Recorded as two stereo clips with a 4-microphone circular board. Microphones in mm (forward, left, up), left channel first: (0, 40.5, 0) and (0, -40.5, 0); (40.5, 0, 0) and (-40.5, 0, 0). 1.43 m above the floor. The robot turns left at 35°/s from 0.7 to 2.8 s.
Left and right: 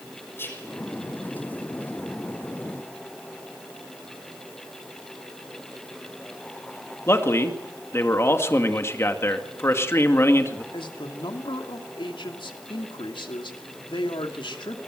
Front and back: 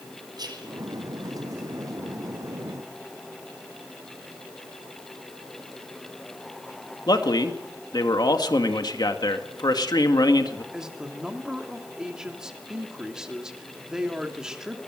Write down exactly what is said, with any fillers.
Luckily, they were all swimming when she got there, for a stream running into the... As the number of agents increases, they are distributed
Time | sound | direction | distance
0.4 | whispering | 150° left | 6 m
7.1 | a man speaking | 30° left | 2 m
10.7 | a man speaking | 100° left | 2.5 m